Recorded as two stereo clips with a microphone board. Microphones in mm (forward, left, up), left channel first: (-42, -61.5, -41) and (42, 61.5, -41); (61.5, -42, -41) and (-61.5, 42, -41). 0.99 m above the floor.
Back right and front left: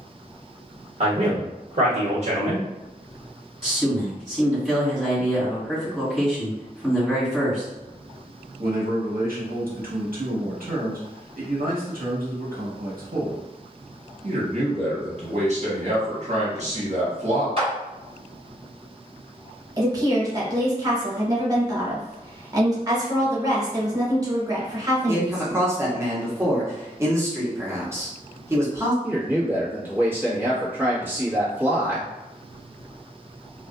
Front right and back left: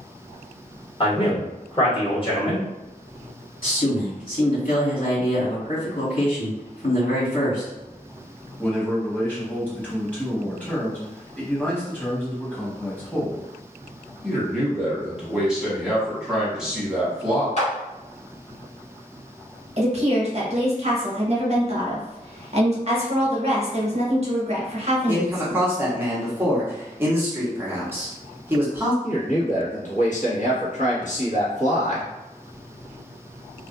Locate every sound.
1.0 s a man speaking: 15° left, 1.3 m
3.6 s a man speaking: 30° right, 1.8 m
8.6 s a man speaking: 45° left, 1.1 m
14.2 s a man speaking: 60° left, 1.2 m
17.6 s a clap: 5° left, 1.4 m
19.8 s a woman speaking: 115° left, 0.9 m
25.1 s a man speaking: 95° left, 0.8 m
29.0 s a man speaking: 20° right, 1.1 m